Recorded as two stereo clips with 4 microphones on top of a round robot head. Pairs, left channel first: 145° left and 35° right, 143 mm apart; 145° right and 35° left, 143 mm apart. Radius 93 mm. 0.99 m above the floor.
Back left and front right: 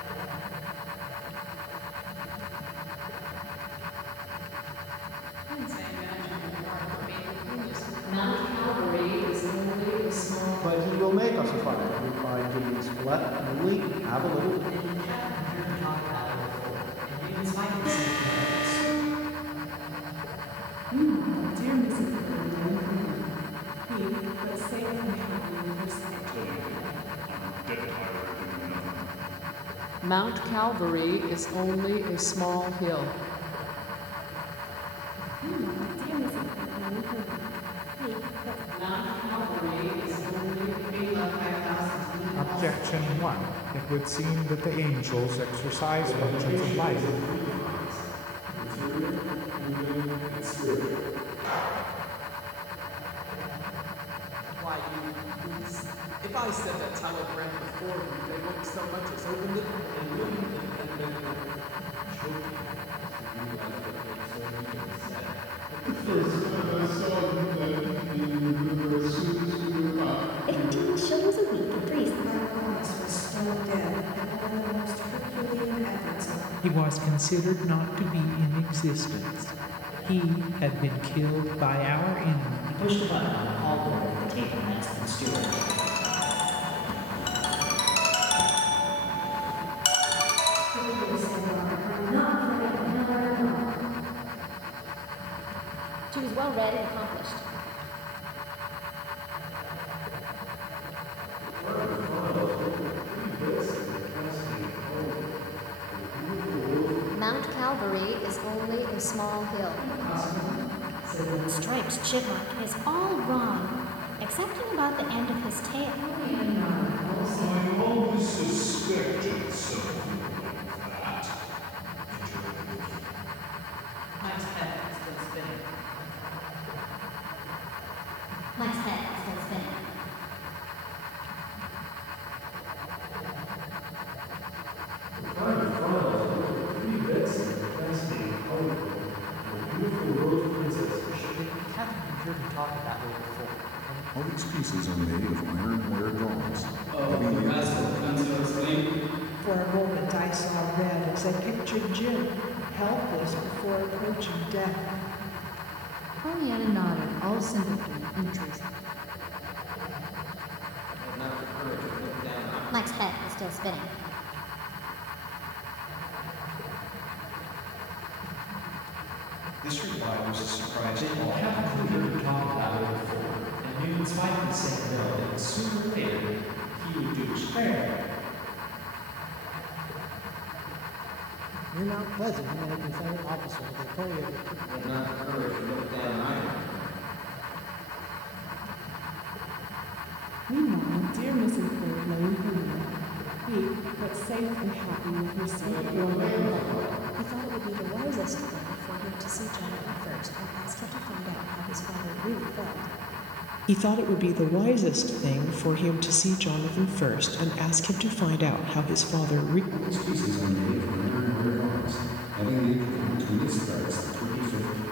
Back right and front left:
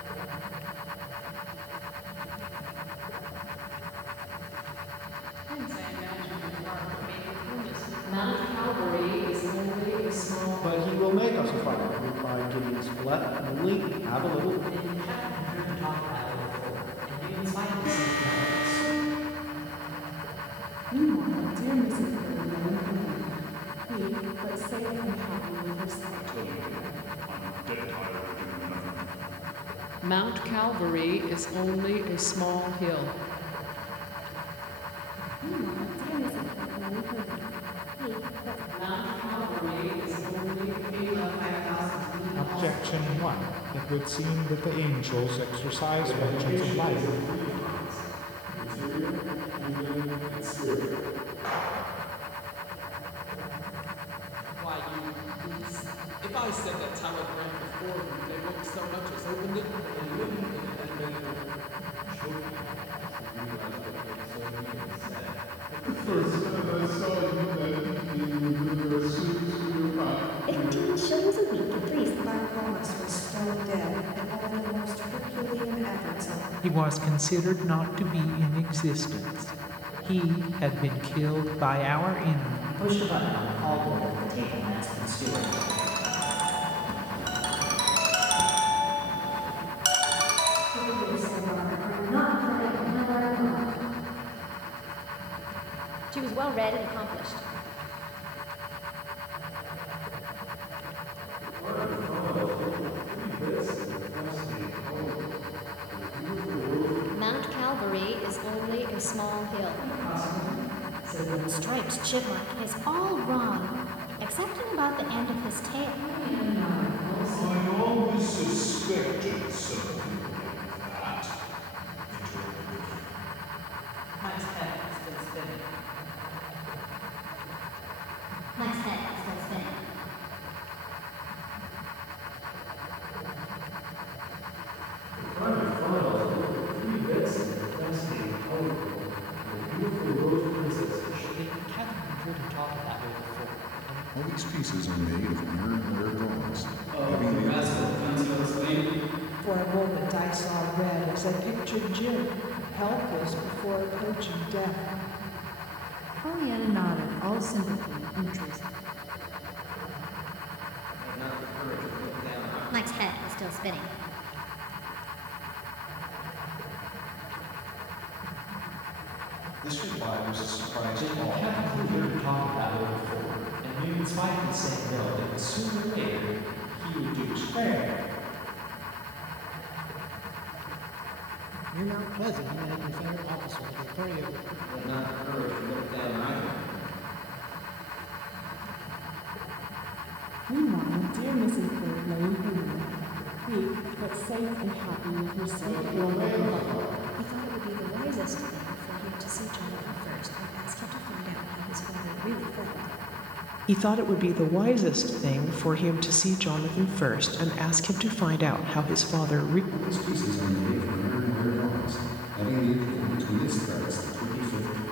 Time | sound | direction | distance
5.5 | a woman speaking | 135° left | 1.9 m
8.0 | a woman speaking | 120° left | 2.5 m
10.6 | a man speaking | 95° right | 1.1 m
14.7 | a man speaking | 50° right | 3.5 m
17.9 | an alarm | 120° right | 2.0 m
20.9 | a woman speaking | 30° right | 1.4 m
26.1 | a man speaking | 15° right | 1.5 m
30.0 | a woman speaking | 150° right | 0.5 m
35.4 | a woman speaking | 90° right | 1.1 m
38.7 | a woman speaking | 75° right | 4 m
40.9 | a woman speaking | straight ahead | 4 m
42.4 | a man speaking | 155° right | 0.6 m
46.0 | a man speaking | 15° right | 3 m
51.4 | a gunshot | 65° right | 3 m
54.6 | a woman speaking | 100° right | 1.2 m
59.8 | a man speaking | 100° left | 1.7 m
65.8 | a man speaking | 70° right | 1.3 m
70.5 | a woman speaking | 175° left | 1.1 m
72.2 | a woman speaking | 125° left | 1.9 m
76.6 | a woman speaking | 130° left | 0.7 m
82.7 | a man speaking | 105° left | 2 m
85.3 | a ringtone | 95° left | 0.9 m
90.7 | a woman speaking | 65° right | 2.5 m
96.1 | a woman speaking | 45° right | 0.5 m
101.4 | a man speaking | 20° right | 3 m
107.1 | a woman speaking | 155° right | 0.7 m
109.8 | a woman speaking | 65° right | 3.5 m
111.5 | a woman speaking | 5° right | 0.7 m
116.0 | a woman speaking | 100° right | 4 m
117.3 | a man speaking | 60° right | 3 m
124.2 | a woman speaking | 140° left | 1.8 m
128.6 | a woman speaking | 90° left | 1.1 m
135.2 | a man speaking | straight ahead | 4 m
141.4 | a man speaking | 25° left | 1.0 m
144.2 | a man speaking | 140° right | 0.9 m
146.9 | a man speaking | 5° left | 2.5 m
149.4 | a woman speaking | 170° left | 1.2 m
156.2 | a woman speaking | 10° right | 0.7 m
161.0 | a man speaking | 165° right | 1.9 m
162.7 | a woman speaking | 30° left | 0.6 m
169.6 | a man speaking | 150° left | 1.5 m
171.0 | a man speaking | 20° right | 1.5 m
177.5 | a man speaking | 155° left | 1.5 m
181.7 | a man speaking | 35° left | 0.7 m
184.7 | a man speaking | 90° right | 1.7 m
190.5 | a woman speaking | 15° right | 0.8 m
195.6 | a man speaking | 35° right | 1.8 m
197.2 | a woman speaking | 30° left | 0.9 m
203.7 | a woman speaking | 135° left | 0.6 m
209.7 | a man speaking | 90° right | 2 m